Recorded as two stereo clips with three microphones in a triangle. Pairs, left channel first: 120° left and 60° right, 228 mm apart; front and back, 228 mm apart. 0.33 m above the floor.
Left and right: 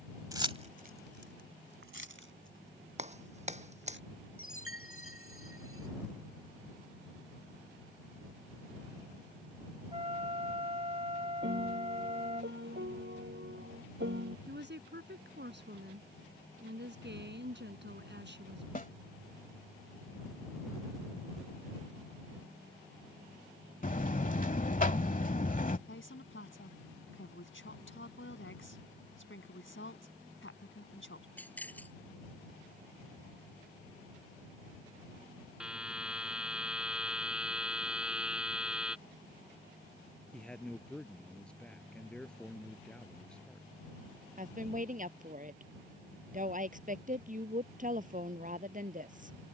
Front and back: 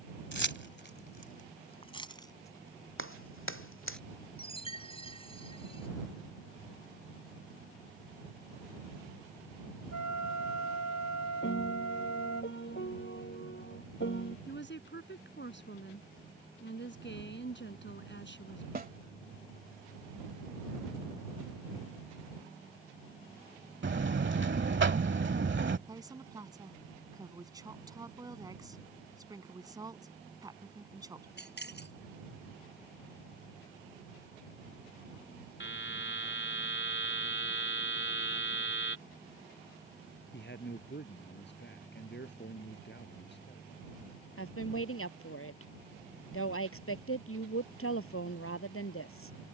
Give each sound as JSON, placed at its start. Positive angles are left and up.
{"t": 0.3, "sound": "keys jangling", "azimuth_deg": 10}
{"t": 3.0, "sound": "footsteps", "azimuth_deg": 0}
{"t": 4.4, "sound": "a chime", "azimuth_deg": -65}
{"t": 9.9, "sound": "a flute", "azimuth_deg": 5}
{"t": 11.4, "sound": "a piano", "azimuth_deg": -30}
{"t": 14.5, "sound": "a woman speaking", "azimuth_deg": -30}
{"t": 18.8, "sound": "a snare drum", "azimuth_deg": 155}
{"t": 23.8, "sound": "a buzzer", "azimuth_deg": 165}
{"t": 25.9, "sound": "a woman speaking", "azimuth_deg": 110}
{"t": 31.4, "sound": "keys jangling", "azimuth_deg": 35}
{"t": 35.6, "sound": "a buzzer", "azimuth_deg": 25}
{"t": 40.3, "sound": "a man speaking", "azimuth_deg": 35}
{"t": 44.4, "sound": "a woman speaking", "azimuth_deg": -10}